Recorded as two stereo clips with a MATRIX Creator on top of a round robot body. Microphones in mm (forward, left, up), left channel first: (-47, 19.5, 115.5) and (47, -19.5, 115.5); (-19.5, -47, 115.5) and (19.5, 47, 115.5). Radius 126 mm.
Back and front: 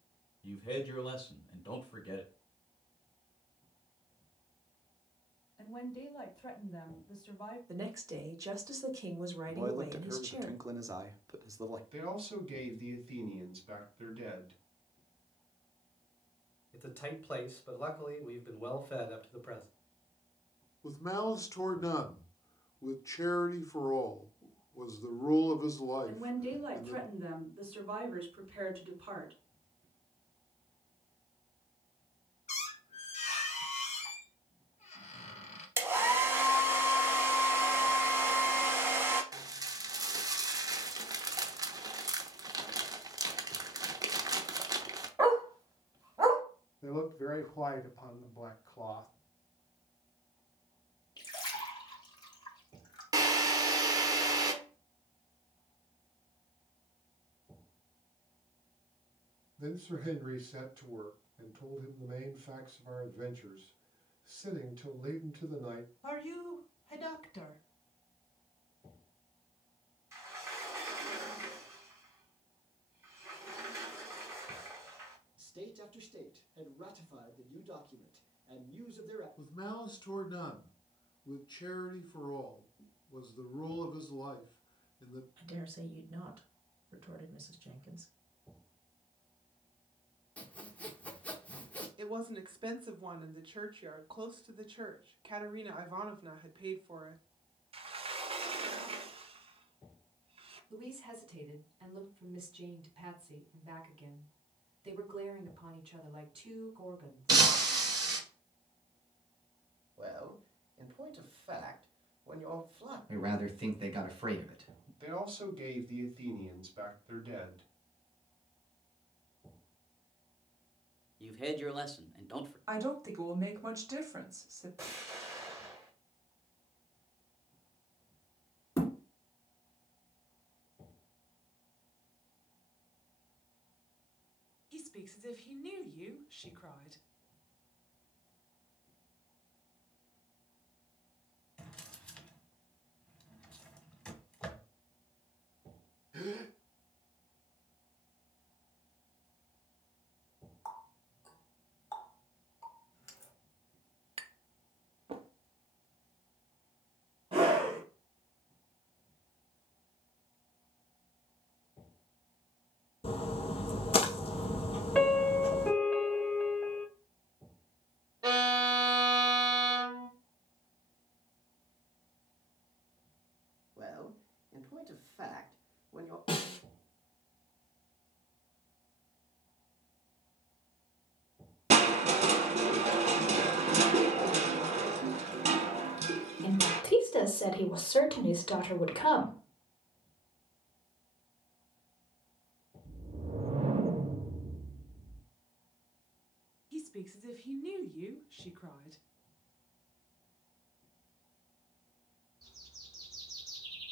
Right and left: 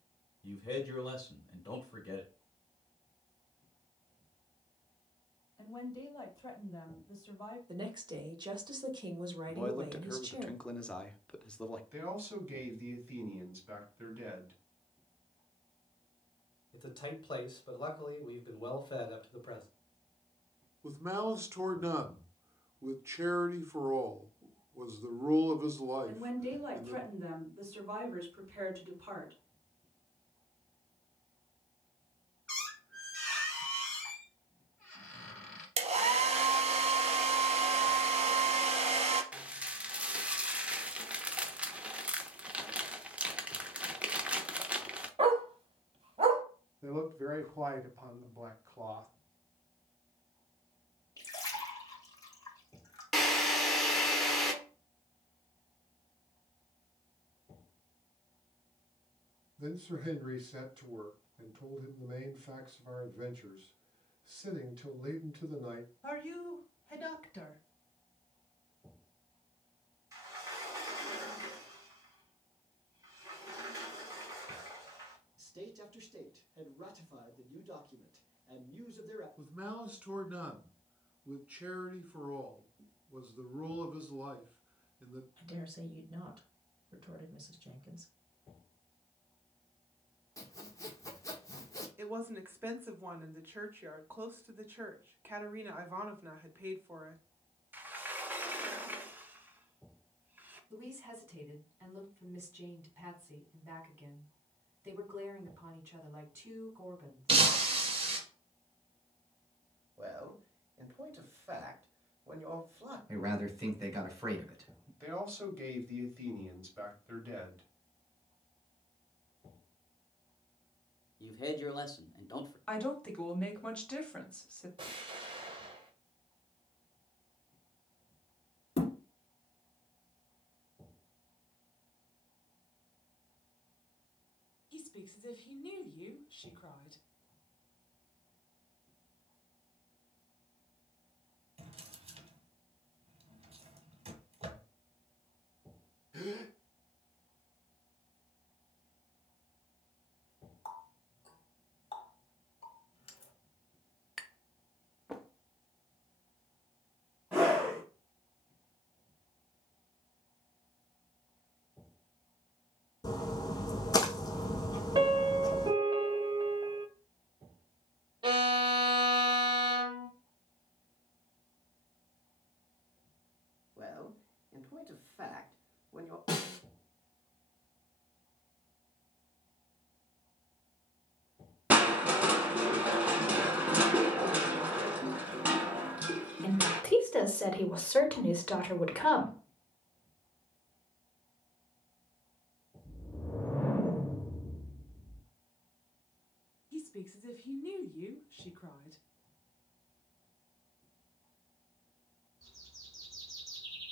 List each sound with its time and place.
0.4 s a man speaking: 160° right, 2 m
5.6 s a woman speaking: 160° right, 2.5 m
7.7 s a woman speaking: 30° left, 1.5 m
9.5 s a man speaking: 40° right, 0.9 m
11.9 s a man speaking: 5° left, 3 m
16.7 s a man speaking: 135° right, 1.8 m
20.8 s a man speaking: 115° left, 1.0 m
26.1 s a woman speaking: 5° left, 4 m
32.5 s a squeak: 165° left, 1.7 m
35.8 s a hair dryer: 50° left, 0.7 m
39.3 s dishes clattering: 5° right, 0.9 m
45.2 s a dog barking: 35° left, 1.2 m
46.8 s a man speaking: 115° left, 1.4 m
51.2 s a splash: 160° right, 1.7 m
53.1 s a drill: 25° right, 1.3 m
59.6 s a man speaking: 25° left, 3 m
66.0 s a woman speaking: 170° left, 2.5 m
70.1 s a sliding door: 30° left, 2.0 m
75.4 s a man speaking: 15° left, 3.5 m
79.4 s a man speaking: 145° left, 1.9 m
85.4 s a woman speaking: 15° left, 3.5 m
90.4 s sawing: 135° right, 1.4 m
92.0 s a woman speaking: straight ahead, 1.3 m
97.7 s a sliding door: 5° right, 0.8 m
100.7 s a woman speaking: 5° left, 3 m
107.3 s breaking glass: 35° left, 1.5 m
110.0 s a man speaking: 5° left, 2.5 m
113.1 s a man speaking: 15° left, 3 m
115.0 s a man speaking: 5° left, 2.5 m
121.2 s a man speaking: 115° right, 1.1 m
122.7 s a woman speaking: 40° right, 1.6 m
124.8 s an explosion: 40° left, 1.8 m
128.8 s a thud: 140° right, 2.0 m
134.7 s a woman speaking: 120° right, 1.3 m
141.6 s a drawer: 75° left, 1.2 m
146.1 s a gasp: 20° left, 3 m
150.7 s a running tap: 140° right, 1.6 m
154.2 s tapping: 20° right, 0.8 m
157.3 s a scream: 5° right, 2.5 m
163.0 s a splash: 170° right, 0.7 m
164.9 s a piano: 75° left, 0.9 m
168.2 s a violin: 30° left, 1.3 m
173.8 s a man speaking: 5° left, 1.8 m
176.3 s a snare drum: 165° right, 1.3 m
181.7 s crushing: 10° right, 0.9 m
186.4 s a woman speaking: 175° left, 1.8 m
192.8 s a whoosh: 40° right, 0.6 m
196.7 s a woman speaking: 115° right, 1.1 m
202.4 s a bird: 20° left, 2.5 m